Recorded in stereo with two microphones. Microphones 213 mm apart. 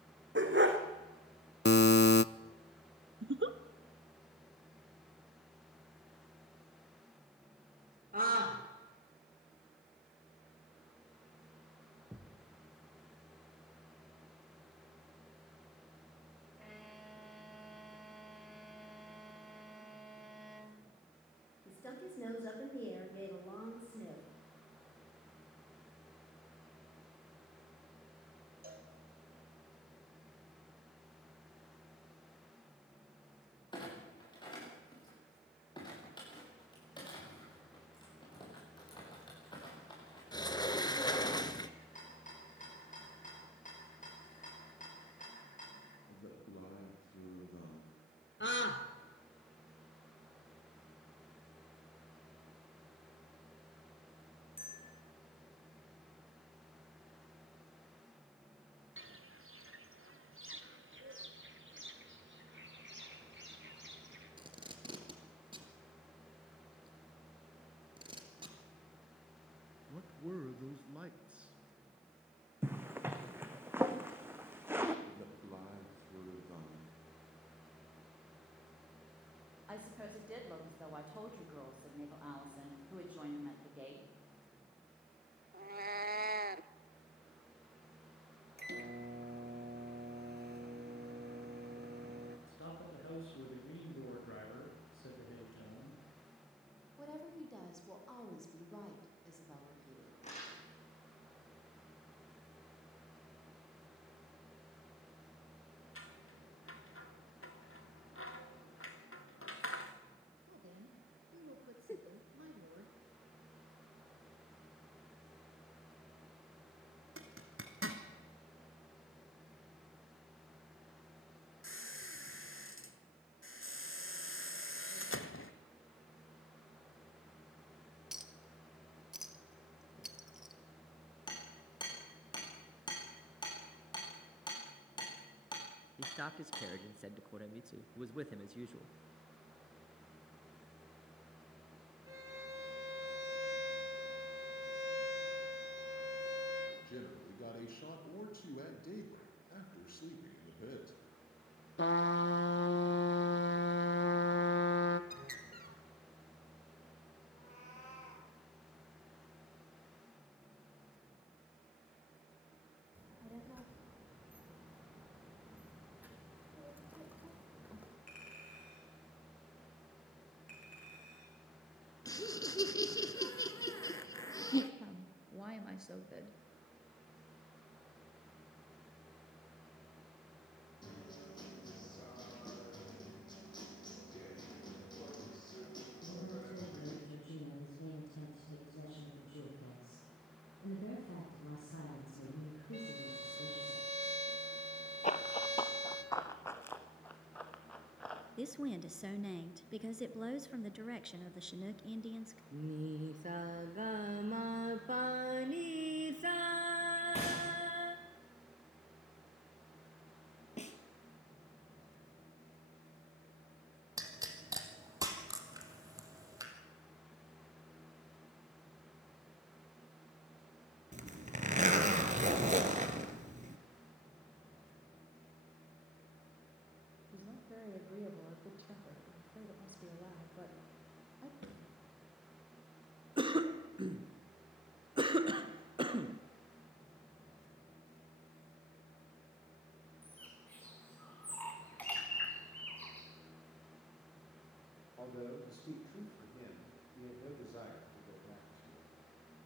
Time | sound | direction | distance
0.3 | a dog barking | 65° right (ahead or behind) | 3 m
1.6 | a buzzer | 55° left (ahead or behind) | 0.5 m
3.2 | a giggle | 65° right (ahead or behind) | 1.1 m
8.1 | a scream | 40° right (ahead or behind) | 6.5 m
12.1 | a thud | 10° right (ahead or behind) | 3 m
16.6 | a violin | centre (ahead or behind) | 2.5 m
21.6 | a woman speaking | 10° left (ahead or behind) | 9.5 m
28.6 | a cowbell | 45° right (ahead or behind) | 3.5 m
33.7 | a clunk | 20° left (ahead or behind) | 9 m
40.3 | a sliding door | 20° left (ahead or behind) | 1.5 m
41.8 | a rattle | 35° left (ahead or behind) | 9 m
46.1 | a man speaking | 75° left (ahead or behind) | 5 m
48.4 | a scream | 60° left (ahead or behind) | 2.5 m
54.6 | a bell | 25° left (ahead or behind) | 5 m
59.0 | footsteps | 70° right (ahead or behind) | 1.5 m
64.4 | tape being pulled | 20° right (ahead or behind) | 2.5 m
69.9 | a man speaking | 5° right (ahead or behind) | 1.1 m
72.6 | a zipper | 10° right (ahead or behind) | 2 m
75.0 | a man speaking | 10° right (ahead or behind) | 4.5 m
79.7 | a woman speaking | 5° right (ahead or behind) | 6.5 m
85.5 | a cat meowing | 45° right (ahead or behind) | 0.5 m
88.6 | a microwave | 50° right (ahead or behind) | 2 m
92.5 | a man speaking | 75° left (ahead or behind) | 7 m
97.0 | a woman speaking | centre (ahead or behind) | 6.5 m
100.2 | crumpling | 35° left (ahead or behind) | 8.5 m
106.0 | scissors | 85° left | 2.5 m
110.5 | a woman speaking | 75° right (ahead or behind) | 4.5 m
111.9 | a giggle | 10° left (ahead or behind) | 1.6 m
117.2 | a zipper | 80° right | 2.5 m
121.6 | a squeak | 80° left | 1.4 m
128.1 | a clink | centre (ahead or behind) | 1.5 m
131.3 | hammering | 20° left (ahead or behind) | 6 m
136.0 | a man speaking | 5° right (ahead or behind) | 1.1 m
142.1 | a violin | 15° right (ahead or behind) | 6 m
146.7 | a man speaking | 45° left (ahead or behind) | 4 m
151.8 | a trumpet | 60° left (ahead or behind) | 1.3 m
155.1 | a bird | 45° right (ahead or behind) | 1.9 m
157.3 | a cat meowing | 35° left (ahead or behind) | 9 m
162.9 | a child speaking | 10° right (ahead or behind) | 3.5 m
168.1 | a clink | 40° right (ahead or behind) | 5.5 m
172.1 | laughter | 15° left (ahead or behind) | 1.4 m
174.8 | a woman speaking | 5° right (ahead or behind) | 2.5 m
180.8 | a guitar | 20° left (ahead or behind) | 6 m
186.0 | a woman speaking | 80° left | 6 m
192.7 | a violin | 30° right (ahead or behind) | 1.4 m
195.0 | running footsteps | 35° left (ahead or behind) | 1.1 m
198.4 | a woman speaking | 5° right (ahead or behind) | 1.2 m
202.5 | singing | 35° right (ahead or behind) | 1.9 m
207.2 | a gunshot | 30° left (ahead or behind) | 5.5 m
210.6 | a snare drum | 30° left (ahead or behind) | 2 m
214.0 | a pop | 15° right (ahead or behind) | 2.5 m
220.9 | a zipper | 35° right (ahead or behind) | 2 m
227.1 | a woman speaking | 10° right (ahead or behind) | 4.5 m
231.4 | a thud | 60° right (ahead or behind) | 4 m
233.2 | a cough | 25° right (ahead or behind) | 1.1 m
240.0 | a bird | 10° left (ahead or behind) | 4.5 m
245.0 | a man speaking | 15° left (ahead or behind) | 9.5 m